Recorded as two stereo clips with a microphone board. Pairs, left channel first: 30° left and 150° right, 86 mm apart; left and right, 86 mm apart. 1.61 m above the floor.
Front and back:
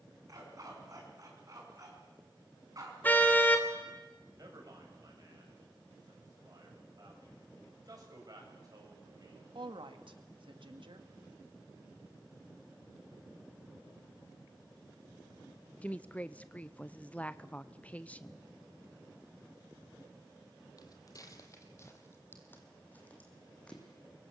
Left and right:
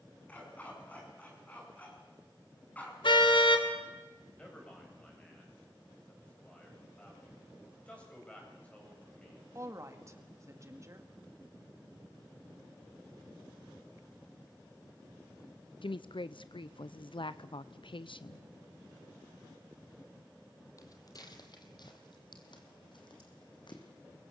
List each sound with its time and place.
0.3 s a dog barking: 160° left, 6 m
3.0 s a car horn: 100° left, 3 m
4.3 s a man speaking: 165° left, 7.5 m
9.6 s a woman speaking: 140° right, 2 m
15.8 s a woman speaking: 105° left, 0.6 m
20.8 s footsteps: 55° left, 2.5 m; by 23.8 s 105° left, 4.5 m